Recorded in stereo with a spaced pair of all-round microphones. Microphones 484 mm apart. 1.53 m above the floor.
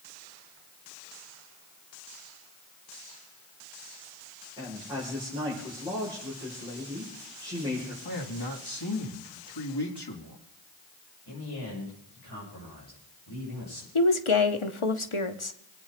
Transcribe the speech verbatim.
And as this knight was lodged with this lady, she made her... I have not seen you for three weeks or more. In the end, he compromised, leaving us... He was gay and full of spirits.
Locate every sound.
4.6 s a woman speaking: 10° right (ahead or behind), 5 m
8.1 s a man speaking: 55° left (ahead or behind), 3.5 m
11.2 s a man speaking: 55° left (ahead or behind), 8.5 m
13.9 s a woman speaking: 80° left, 1.4 m